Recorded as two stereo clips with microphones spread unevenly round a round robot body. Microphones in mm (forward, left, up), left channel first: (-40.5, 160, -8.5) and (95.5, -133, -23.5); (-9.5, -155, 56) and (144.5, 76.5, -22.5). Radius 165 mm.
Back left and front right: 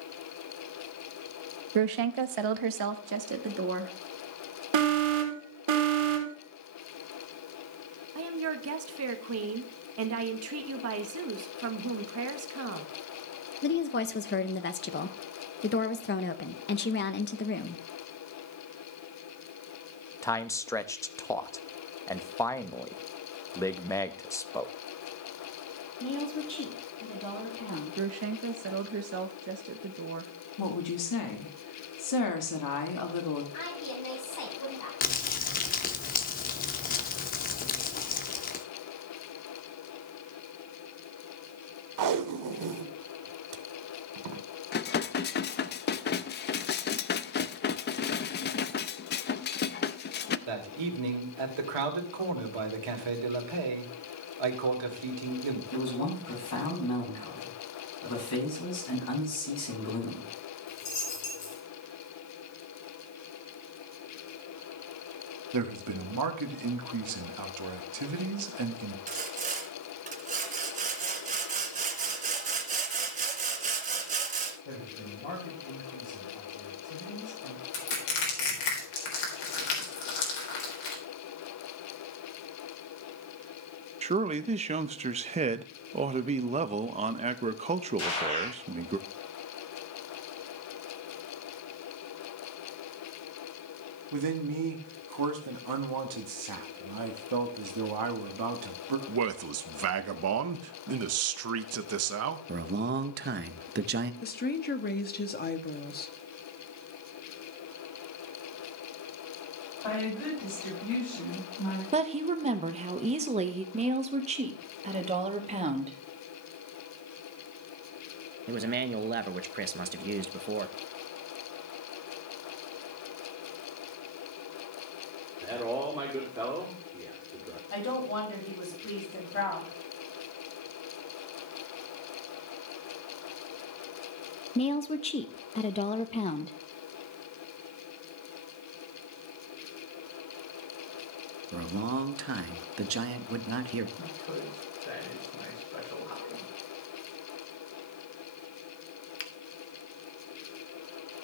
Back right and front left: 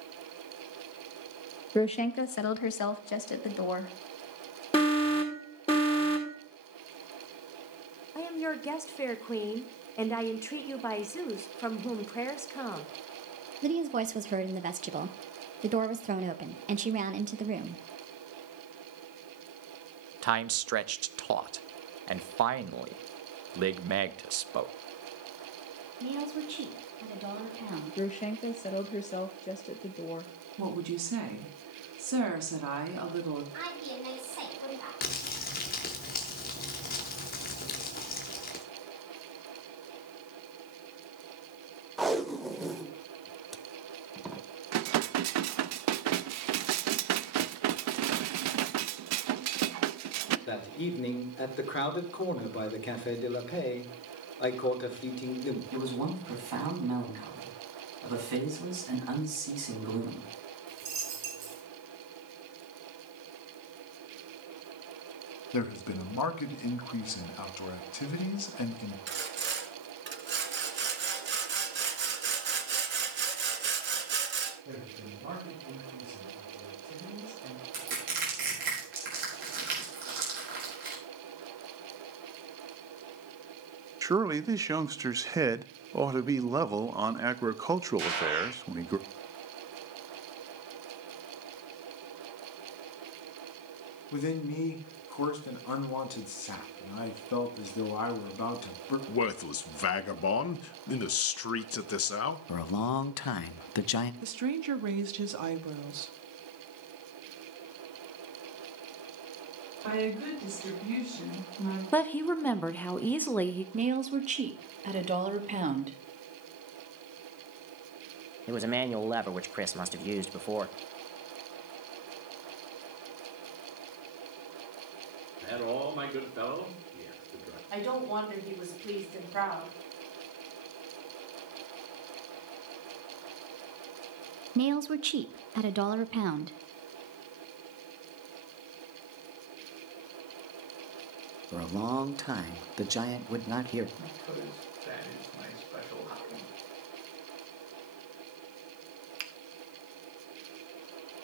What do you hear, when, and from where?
1.8 s a woman speaking: 40° right, 0.7 m; by 3.9 s 125° right, 1.4 m
4.7 s an alarm: 45° right, 3 m
8.2 s a woman speaking: 35° right, 1.3 m
13.6 s a woman speaking: 70° left, 0.7 m
20.2 s a man speaking: 35° left, 0.6 m
26.0 s a woman speaking: 65° left, 1.9 m
28.0 s a woman speaking: 50° right, 0.8 m
30.6 s a woman speaking: 85° left, 1.4 m
33.5 s a woman speaking: 85° left, 5.5 m
35.0 s crumpling: straight behind, 0.8 m
42.0 s tape being pulled: 40° right, 1.0 m
44.7 s dishes clattering: 55° left, 0.5 m
50.5 s a man speaking: 70° right, 2.5 m
55.7 s a man speaking: 75° left, 5.5 m
60.7 s a dropped coin: 80° left, 5.5 m
65.5 s a man speaking: 100° right, 1.4 m
69.1 s sawing: 5° left, 2 m
74.7 s a man speaking: 105° left, 4.5 m
77.7 s crushing: 115° left, 4 m
84.0 s a man speaking: 5° right, 0.5 m
88.0 s a gunshot: 70° left, 5.5 m
94.1 s a man speaking: 100° right, 1.1 m
99.1 s a man speaking: 85° right, 0.7 m
102.5 s a man speaking: 120° right, 0.7 m
104.2 s a woman speaking: 50° left, 1.2 m
109.8 s a woman speaking: 105° left, 7 m
111.9 s a woman speaking: 20° right, 0.9 m
113.7 s a woman speaking: 5° left, 1.6 m
118.5 s a man speaking: 10° right, 0.7 m
125.4 s a man speaking: 20° left, 2.5 m
127.7 s a woman speaking: 70° left, 5 m
134.6 s a woman speaking: 45° left, 0.5 m
141.5 s a man speaking: 15° right, 1.0 m
144.0 s a man speaking: 75° left, 4.5 m
149.2 s a finger snap: 60° left, 1.1 m